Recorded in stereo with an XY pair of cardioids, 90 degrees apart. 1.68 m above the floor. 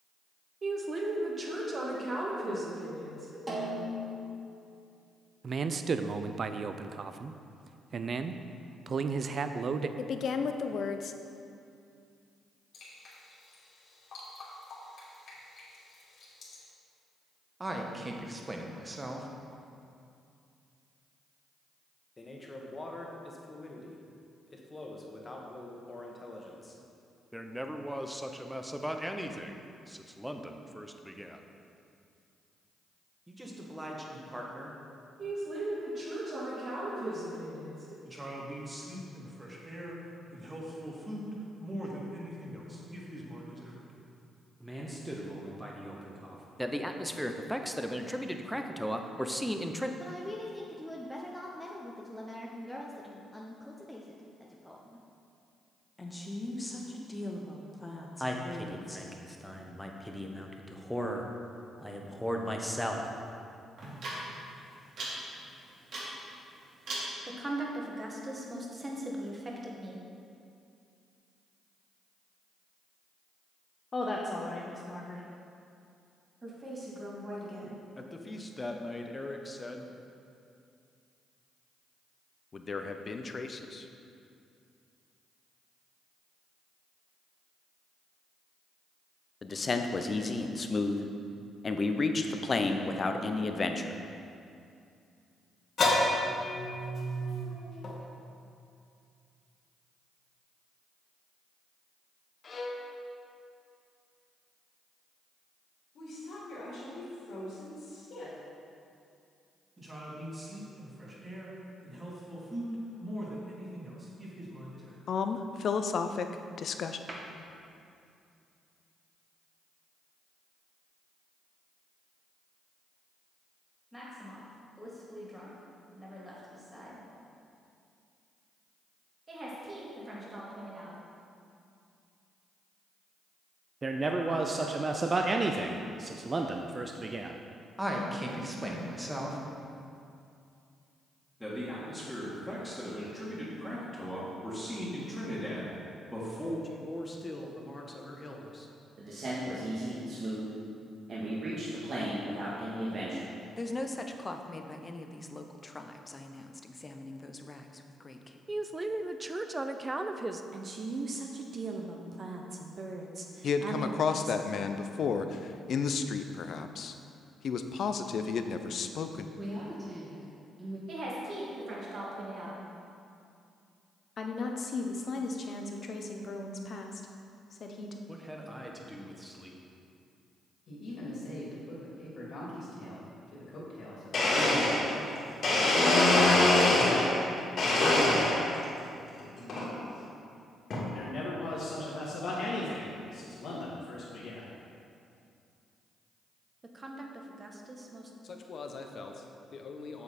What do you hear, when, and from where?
0.6 s a woman speaking: 45° right, 1.0 m; by 3.4 s 35° right, 3.5 m
3.5 s a snare drum: 25° right, 2.5 m
5.4 s a man speaking: 50° right, 0.5 m
10.0 s a woman speaking: 60° left, 0.6 m
12.7 s dripping: 65° left, 2.5 m
17.6 s a man speaking: 20° right, 1.2 m
22.2 s a man speaking: 25° left, 1.5 m
27.3 s a man speaking: 5° right, 0.8 m
33.3 s a man speaking: 15° right, 1.6 m
35.2 s a woman speaking: 55° right, 3.5 m
38.0 s a man speaking: 20° right, 2 m
44.6 s a man speaking: 10° right, 1.2 m
46.6 s a man speaking: straight ahead, 0.7 m
50.0 s a woman speaking: 5° left, 0.9 m
56.0 s a woman speaking: 20° left, 1.5 m
58.2 s a man speaking: 5° left, 1.1 m
63.8 s ticking: 65° right, 2.5 m
67.3 s a woman speaking: 25° right, 1.7 m
73.9 s a woman speaking: 35° left, 1.0 m
76.4 s a woman speaking: 30° right, 3 m
78.0 s a man speaking: 20° left, 1.0 m
82.5 s a man speaking: 40° left, 0.7 m
89.4 s a man speaking: 35° left, 0.7 m
95.8 s a bell: 55° left, 1.7 m
102.4 s a violin: 45° left, 1.0 m
106.0 s a woman speaking: 65° left, 2.5 m
109.8 s a man speaking: 20° right, 3 m
115.1 s a woman speaking: 60° left, 0.6 m
117.1 s a cupboard door: 30° right, 1.4 m
123.9 s a woman speaking: straight ahead, 2 m
129.3 s a woman speaking: 35° right, 2.5 m
133.8 s a man speaking: 30° right, 0.6 m
137.8 s a man speaking: 10° right, 1.5 m
141.4 s a man speaking: 5° left, 1.8 m
146.6 s a man speaking: 25° left, 1.4 m
149.0 s a man speaking: 55° right, 1.6 m
153.6 s a woman speaking: 25° left, 0.8 m
158.5 s a woman speaking: 20° right, 0.6 m
160.5 s a woman speaking: 50° right, 0.9 m
163.4 s a man speaking: 60° left, 0.6 m
169.4 s a woman speaking: 15° right, 1.7 m
170.9 s a woman speaking: 60° right, 2.5 m
174.2 s a woman speaking: 50° left, 1.0 m
178.1 s a man speaking: 10° right, 1.4 m
180.7 s a man speaking: 65° left, 3 m
184.1 s a blender: 60° left, 2.5 m
190.9 s a man speaking: 60° left, 1.9 m
196.6 s a woman speaking: 30° right, 1.2 m
198.2 s a man speaking: 55° left, 0.9 m